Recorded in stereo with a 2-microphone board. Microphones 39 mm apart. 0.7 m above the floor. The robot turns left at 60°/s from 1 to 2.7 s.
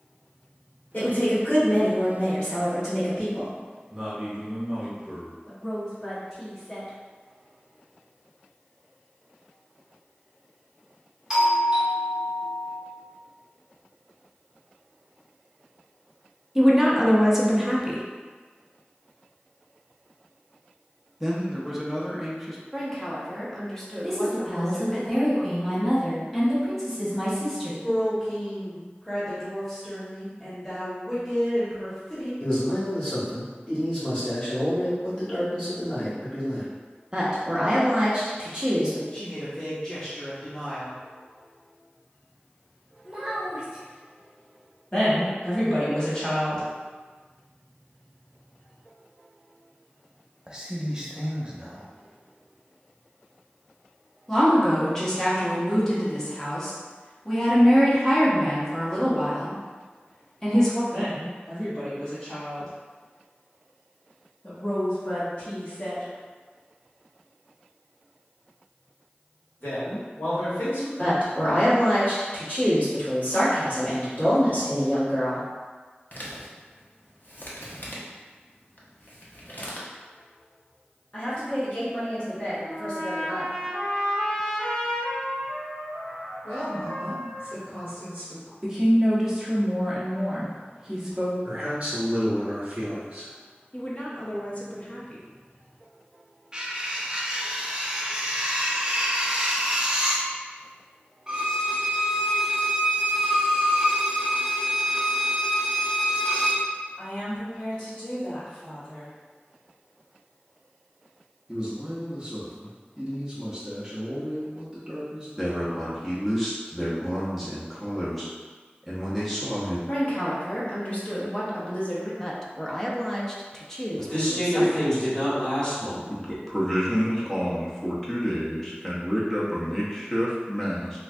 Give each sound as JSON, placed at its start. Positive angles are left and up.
{"t": 0.9, "sound": "a woman speaking", "azimuth_deg": 130, "distance_m": 1.3}
{"t": 3.9, "sound": "a man speaking", "side_deg": -20, "distance_m": 1.0}
{"t": 5.5, "sound": "a woman speaking", "side_deg": 5, "distance_m": 1.1}
{"t": 11.3, "sound": "a doorbell", "side_deg": -15, "distance_m": 1.0}
{"t": 16.6, "sound": "a woman speaking", "side_deg": -10, "distance_m": 0.6}
{"t": 21.2, "sound": "a man speaking", "side_deg": -5, "distance_m": 0.6}
{"t": 22.7, "sound": "a woman speaking", "side_deg": 5, "distance_m": 0.9}
{"t": 24.0, "sound": "a woman speaking", "side_deg": 5, "distance_m": 1.3}
{"t": 27.8, "sound": "a woman speaking", "side_deg": 5, "distance_m": 0.9}
{"t": 32.4, "sound": "a man speaking", "side_deg": 30, "distance_m": 2.0}
{"t": 37.1, "sound": "a woman speaking", "side_deg": -20, "distance_m": 0.7}
{"t": 39.1, "sound": "a man speaking", "side_deg": 15, "distance_m": 0.8}
{"t": 43.0, "sound": "a child speaking", "side_deg": -10, "distance_m": 0.9}
{"t": 44.9, "sound": "a woman speaking", "side_deg": 20, "distance_m": 1.4}
{"t": 50.5, "sound": "a man speaking", "side_deg": -20, "distance_m": 0.7}
{"t": 54.3, "sound": "a woman speaking", "side_deg": 15, "distance_m": 1.0}
{"t": 60.9, "sound": "a woman speaking", "side_deg": 10, "distance_m": 1.4}
{"t": 64.4, "sound": "a woman speaking", "side_deg": 45, "distance_m": 1.3}
{"t": 69.6, "sound": "a man speaking", "side_deg": 65, "distance_m": 1.8}
{"t": 71.0, "sound": "a woman speaking", "side_deg": 50, "distance_m": 1.7}
{"t": 76.1, "sound": "a man speaking", "side_deg": 55, "distance_m": 0.9}
{"t": 81.1, "sound": "a woman speaking", "side_deg": 25, "distance_m": 0.9}
{"t": 82.7, "sound": "a trumpet", "side_deg": 15, "distance_m": 1.4}
{"t": 86.4, "sound": "a woman speaking", "side_deg": 60, "distance_m": 1.8}
{"t": 88.6, "sound": "a woman speaking", "side_deg": -15, "distance_m": 0.8}
{"t": 91.5, "sound": "a man speaking", "side_deg": -30, "distance_m": 0.9}
{"t": 93.7, "sound": "a woman speaking", "side_deg": 35, "distance_m": 0.7}
{"t": 96.5, "sound": "cutlery clinking", "side_deg": -20, "distance_m": 0.5}
{"t": 101.3, "sound": "a violin", "side_deg": -15, "distance_m": 0.6}
{"t": 107.0, "sound": "a woman speaking", "side_deg": 35, "distance_m": 1.9}
{"t": 111.5, "sound": "a man speaking", "side_deg": -15, "distance_m": 0.7}
{"t": 115.4, "sound": "a man speaking", "side_deg": 0, "distance_m": 0.7}
{"t": 119.9, "sound": "a woman speaking", "side_deg": 35, "distance_m": 0.8}
{"t": 122.2, "sound": "a woman speaking", "side_deg": 10, "distance_m": 0.5}
{"t": 124.0, "sound": "a man speaking", "side_deg": 25, "distance_m": 1.5}
{"t": 126.1, "sound": "a man speaking", "side_deg": 10, "distance_m": 0.7}